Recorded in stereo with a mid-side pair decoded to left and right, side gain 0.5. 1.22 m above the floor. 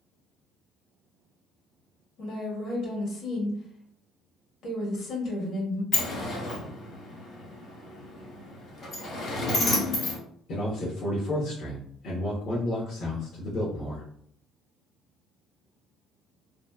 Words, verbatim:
When I arrived on the scene, they were the center of an... Get off at forty-fourth Street and walk one block south to the Biltmore.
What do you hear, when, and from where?
2.2 s a woman speaking: 65° left, 1.4 m
5.9 s a sliding door: 55° left, 1.8 m
10.5 s a man speaking: 60° left, 0.9 m